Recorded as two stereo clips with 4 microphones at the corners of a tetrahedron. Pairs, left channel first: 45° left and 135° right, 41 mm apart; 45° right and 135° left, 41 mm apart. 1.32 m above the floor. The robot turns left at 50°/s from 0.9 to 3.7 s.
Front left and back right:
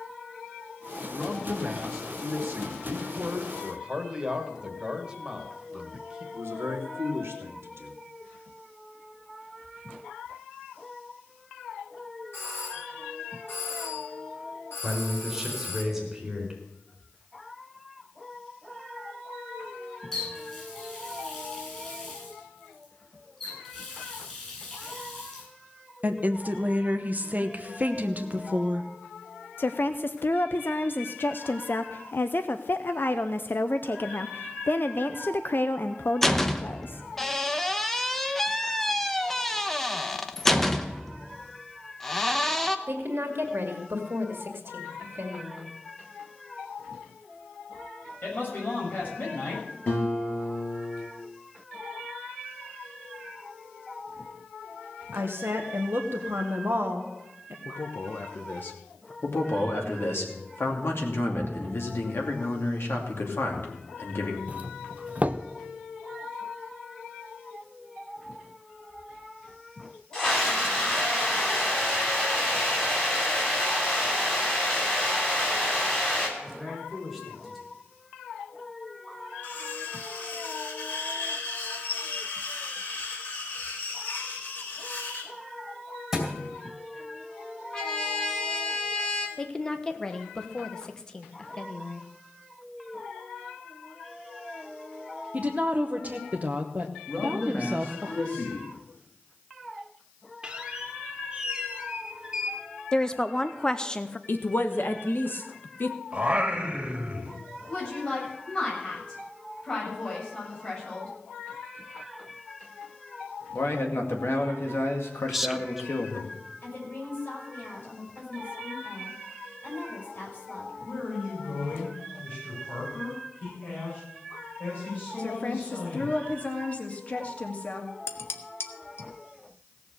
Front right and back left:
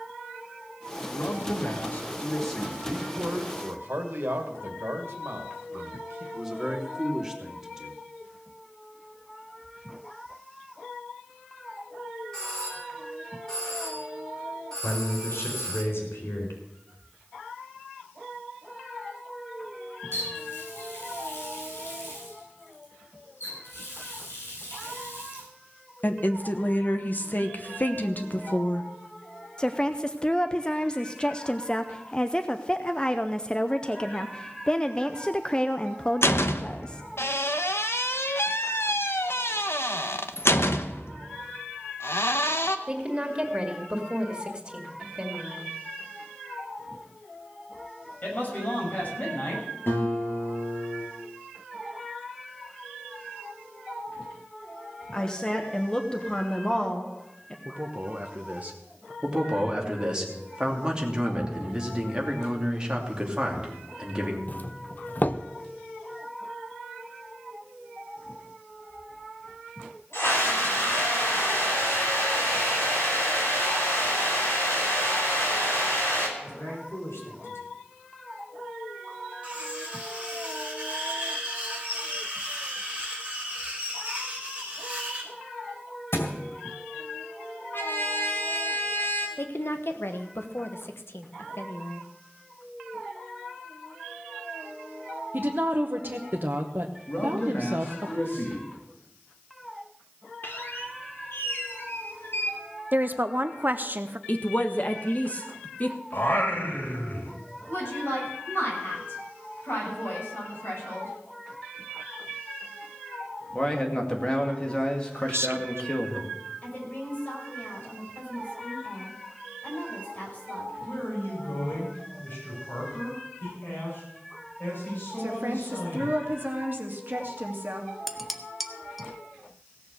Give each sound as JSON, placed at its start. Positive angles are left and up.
{"t": 1.1, "sound": "a man speaking", "azimuth_deg": -60, "distance_m": 1.7}
{"t": 2.8, "sound": "a man speaking", "azimuth_deg": -160, "distance_m": 1.8}
{"t": 6.3, "sound": "a man speaking", "azimuth_deg": -150, "distance_m": 2.0}
{"t": 12.3, "sound": "a doorbell", "azimuth_deg": 25, "distance_m": 5.5}
{"t": 14.8, "sound": "a man speaking", "azimuth_deg": -55, "distance_m": 4.0}
{"t": 20.1, "sound": "a running tap", "azimuth_deg": -35, "distance_m": 8.5}
{"t": 26.0, "sound": "a woman speaking", "azimuth_deg": -90, "distance_m": 1.0}
{"t": 29.6, "sound": "a woman speaking", "azimuth_deg": 20, "distance_m": 0.6}
{"t": 36.2, "sound": "a door slam", "azimuth_deg": -40, "distance_m": 0.8}
{"t": 42.9, "sound": "a woman speaking", "azimuth_deg": -160, "distance_m": 2.0}
{"t": 48.2, "sound": "a man speaking", "azimuth_deg": 5, "distance_m": 6.0}
{"t": 49.9, "sound": "a guitar", "azimuth_deg": -5, "distance_m": 7.0}
{"t": 55.1, "sound": "a woman speaking", "azimuth_deg": -115, "distance_m": 1.3}
{"t": 57.6, "sound": "a man speaking", "azimuth_deg": 80, "distance_m": 1.3}
{"t": 59.2, "sound": "a man speaking", "azimuth_deg": 65, "distance_m": 2.5}
{"t": 64.5, "sound": "a doorbell", "azimuth_deg": -85, "distance_m": 0.5}
{"t": 70.1, "sound": "a scream", "azimuth_deg": -25, "distance_m": 9.5}
{"t": 76.4, "sound": "a man speaking", "azimuth_deg": -40, "distance_m": 5.5}
{"t": 79.4, "sound": "cutlery clinking", "azimuth_deg": 75, "distance_m": 4.0}
{"t": 86.1, "sound": "a thud", "azimuth_deg": -55, "distance_m": 3.5}
{"t": 87.7, "sound": "a trumpet", "azimuth_deg": -25, "distance_m": 2.0}
{"t": 89.4, "sound": "a woman speaking", "azimuth_deg": -30, "distance_m": 1.2}
{"t": 95.3, "sound": "a woman speaking", "azimuth_deg": 175, "distance_m": 0.9}
{"t": 97.1, "sound": "a man speaking", "azimuth_deg": -20, "distance_m": 2.5}
{"t": 100.4, "sound": "a squeak", "azimuth_deg": -70, "distance_m": 1.6}
{"t": 102.9, "sound": "a woman speaking", "azimuth_deg": 110, "distance_m": 0.6}
{"t": 104.3, "sound": "a woman speaking", "azimuth_deg": 5, "distance_m": 1.2}
{"t": 106.1, "sound": "singing", "azimuth_deg": -75, "distance_m": 2.0}
{"t": 107.7, "sound": "a woman speaking", "azimuth_deg": -20, "distance_m": 7.5}
{"t": 113.5, "sound": "a man speaking", "azimuth_deg": 25, "distance_m": 2.0}
{"t": 115.3, "sound": "a man speaking", "azimuth_deg": 140, "distance_m": 0.6}
{"t": 116.6, "sound": "a woman speaking", "azimuth_deg": 5, "distance_m": 5.0}
{"t": 120.8, "sound": "a man speaking", "azimuth_deg": -5, "distance_m": 7.5}
{"t": 125.2, "sound": "a woman speaking", "azimuth_deg": 100, "distance_m": 2.0}
{"t": 128.1, "sound": "dishes clattering", "azimuth_deg": 45, "distance_m": 1.0}